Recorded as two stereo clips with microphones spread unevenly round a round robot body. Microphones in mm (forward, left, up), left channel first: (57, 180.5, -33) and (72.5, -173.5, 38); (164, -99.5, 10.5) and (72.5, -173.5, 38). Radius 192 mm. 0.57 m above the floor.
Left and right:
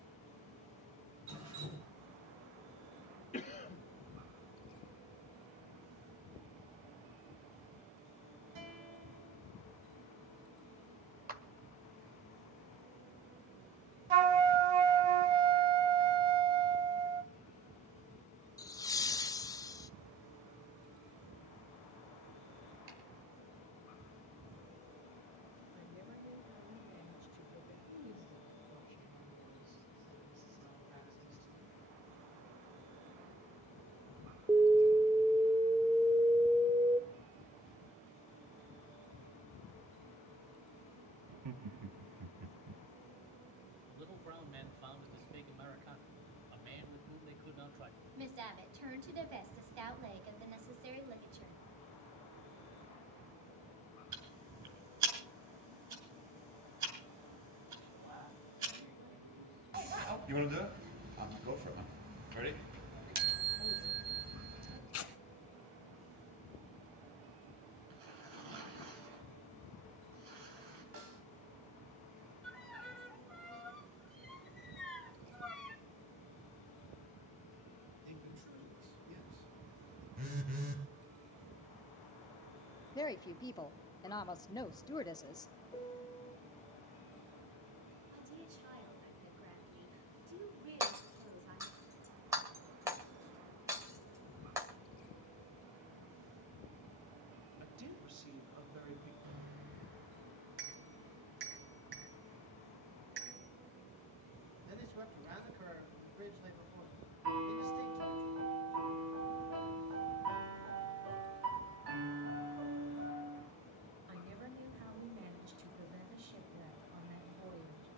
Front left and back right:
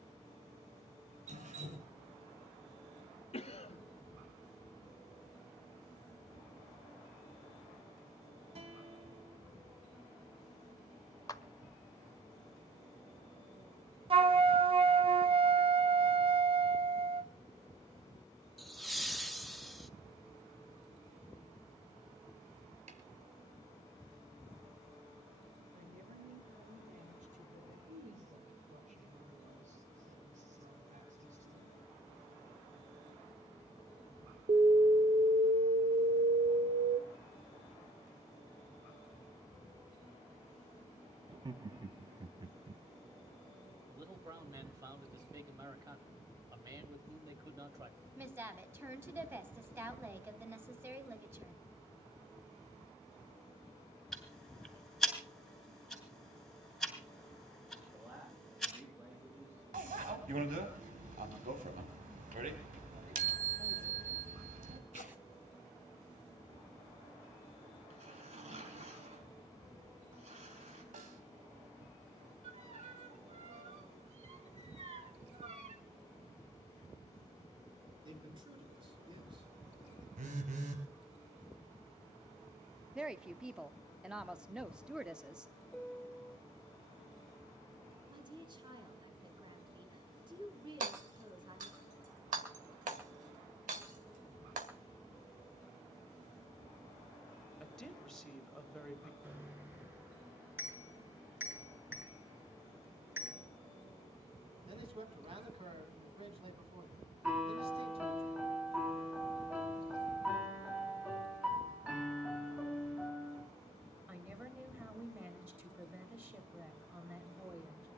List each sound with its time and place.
1.3 s dripping: 135° right, 6 m
3.3 s a cough: 30° left, 2 m
8.6 s a guitar: 110° right, 4.5 m
11.3 s a clap: 20° right, 1.8 m
14.1 s a flute: 95° right, 1.4 m
18.6 s laughter: 85° left, 0.6 m
22.9 s tapping: 130° right, 4.5 m
25.7 s a woman speaking: 150° right, 8 m
27.9 s a woman speaking: 130° right, 7 m
34.5 s an alarm: 175° right, 0.9 m
41.3 s laughter: 90° right, 0.9 m
43.9 s a man speaking: 80° right, 3 m
48.1 s a woman speaking: 70° right, 4 m
54.1 s ticking: 50° right, 7 m
57.9 s a man speaking: 65° right, 10 m
59.7 s a bicycle bell: 155° right, 2.5 m
64.9 s tearing paper: 150° left, 1.5 m
67.9 s tearing paper: 115° right, 5.5 m
70.9 s a snare drum: 150° right, 3.5 m
72.4 s a violin: 175° right, 0.9 m
78.0 s a man speaking: 95° right, 9.5 m
80.2 s a phone buzzing: 155° right, 3 m
83.0 s a woman speaking: 110° left, 0.6 m
85.7 s a piano: 70° left, 0.6 m
88.1 s a woman speaking: 90° right, 7 m
90.8 s hammering: 175° right, 2 m
97.6 s a woman speaking: 45° right, 3.5 m
99.2 s a bicycle bell: 65° right, 6 m
104.7 s a man speaking: 100° right, 5.5 m
107.2 s a piano: 60° right, 7.5 m
114.1 s a woman speaking: 65° right, 3.5 m